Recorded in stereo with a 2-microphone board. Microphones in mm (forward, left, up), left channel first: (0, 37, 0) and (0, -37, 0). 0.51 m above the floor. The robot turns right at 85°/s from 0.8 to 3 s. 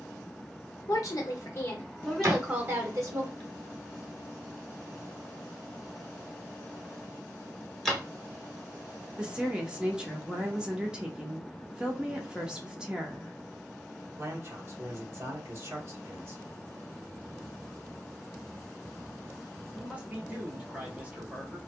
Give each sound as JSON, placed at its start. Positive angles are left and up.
{"t": 0.9, "sound": "a woman speaking", "azimuth_deg": 70, "distance_m": 1.2}
{"t": 2.2, "sound": "a door slam", "side_deg": -45, "distance_m": 1.1}
{"t": 9.2, "sound": "a woman speaking", "side_deg": -15, "distance_m": 0.8}
{"t": 14.2, "sound": "a man speaking", "side_deg": -40, "distance_m": 1.1}
{"t": 19.7, "sound": "a man speaking", "side_deg": -20, "distance_m": 0.9}